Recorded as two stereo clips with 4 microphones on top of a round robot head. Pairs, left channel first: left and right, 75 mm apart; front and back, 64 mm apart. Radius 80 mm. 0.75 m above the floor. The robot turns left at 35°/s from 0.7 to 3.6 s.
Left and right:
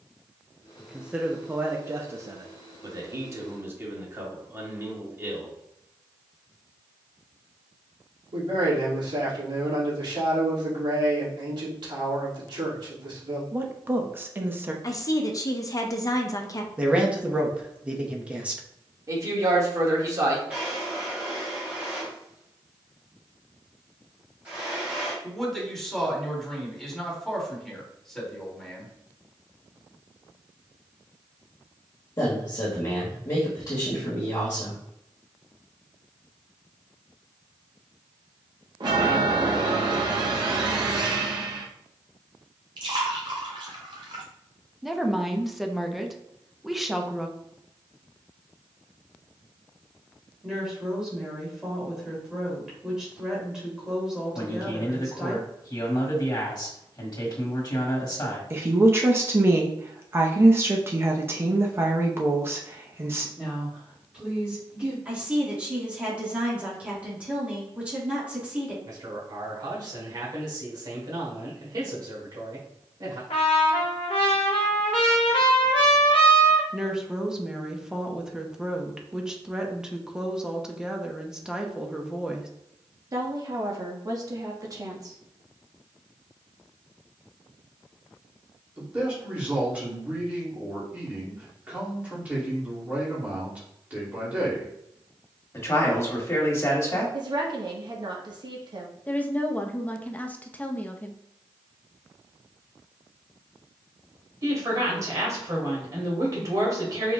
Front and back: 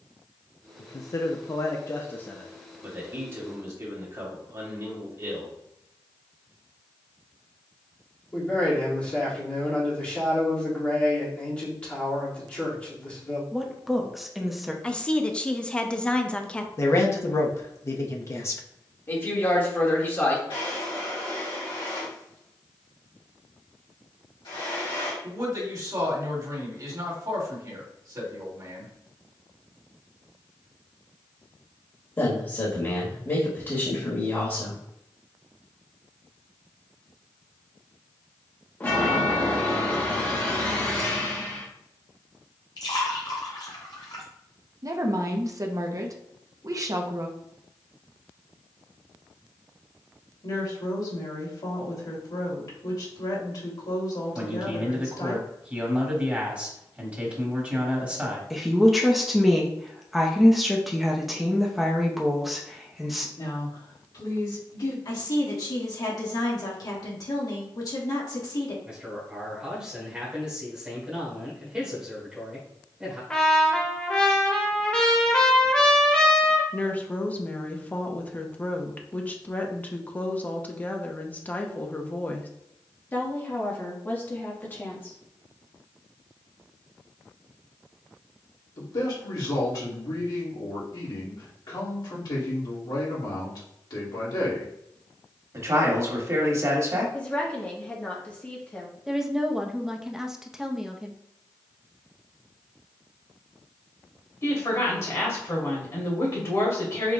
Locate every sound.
0.8 s a man speaking: 5° right, 0.5 m; by 2.5 s 65° right, 0.5 m
2.8 s a man speaking: 115° right, 1.7 m; by 5.6 s 145° right, 1.7 m
8.3 s a man speaking: 75° right, 2.0 m
13.5 s a woman speaking: 100° right, 0.8 m
14.8 s a woman speaking: 70° left, 0.8 m
16.8 s a man speaking: 20° right, 0.9 m
19.1 s a man speaking: 55° right, 1.5 m
20.5 s a drawer: 10° right, 2 m
25.2 s a man speaking: 175° left, 1.9 m
32.2 s a man speaking: 50° left, 1.3 m
38.8 s a chime: 65° right, 1.0 m
42.8 s a splash: 50° right, 0.5 m
44.8 s a woman speaking: 175° right, 0.7 m
50.4 s a woman speaking: 5° right, 2 m
54.4 s a man speaking: 115° left, 1.4 m
58.5 s a woman speaking: 100° right, 0.7 m
63.4 s a woman speaking: 15° right, 2 m
65.0 s a woman speaking: 15° right, 1.5 m
68.8 s a man speaking: 110° right, 1.8 m
73.3 s a trumpet: 75° left, 0.7 m
76.7 s a woman speaking: 15° right, 0.8 m
83.1 s a woman speaking: 60° right, 1.2 m
88.8 s a man speaking: 15° right, 1.9 m
95.5 s a man speaking: 145° left, 1.7 m
97.1 s a woman speaking: 70° right, 1.1 m
99.1 s a woman speaking: 110° left, 0.7 m
104.4 s a woman speaking: 45° right, 2 m